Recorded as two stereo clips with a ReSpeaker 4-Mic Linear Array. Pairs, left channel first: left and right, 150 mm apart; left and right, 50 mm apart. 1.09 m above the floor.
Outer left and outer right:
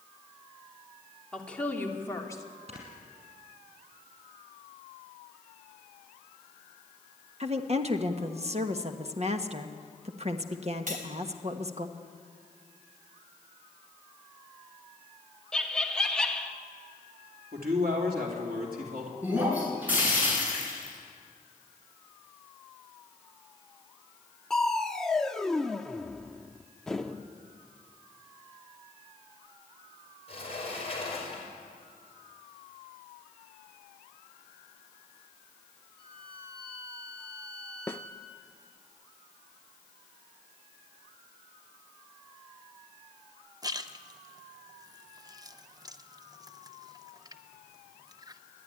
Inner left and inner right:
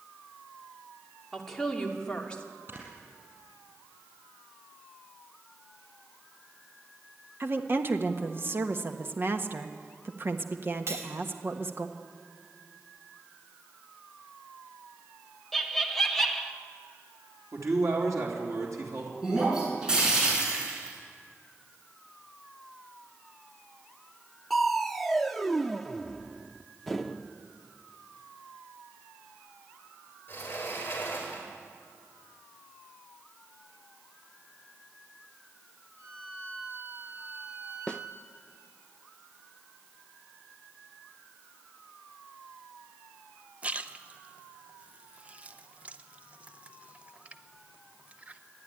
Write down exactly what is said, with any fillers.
I'll kill you first. Having entered into the service of his master, the prince began to ask what was going on. For two hours afterwards, he felt no.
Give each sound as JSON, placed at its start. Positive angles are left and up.
{"t": 1.3, "sound": "a woman speaking", "side_deg": 5, "distance_m": 2.5}
{"t": 2.7, "sound": "snoring", "side_deg": -45, "distance_m": 6.0}
{"t": 7.4, "sound": "a woman speaking", "side_deg": -45, "distance_m": 1.5}
{"t": 10.9, "sound": "cutlery clinking", "side_deg": -60, "distance_m": 3.5}
{"t": 15.5, "sound": "laughter", "side_deg": 5, "distance_m": 1.7}
{"t": 17.5, "sound": "a man speaking", "side_deg": -75, "distance_m": 3.0}
{"t": 19.2, "sound": "breaking glass", "side_deg": -10, "distance_m": 7.5}
{"t": 24.5, "sound": "crushing", "side_deg": 5, "distance_m": 0.9}
{"t": 30.3, "sound": "a sliding door", "side_deg": 40, "distance_m": 4.5}
{"t": 36.0, "sound": "a violin", "side_deg": -75, "distance_m": 8.0}
{"t": 37.9, "sound": "a snare drum", "side_deg": 15, "distance_m": 0.5}
{"t": 43.6, "sound": "a splash", "side_deg": -25, "distance_m": 0.7}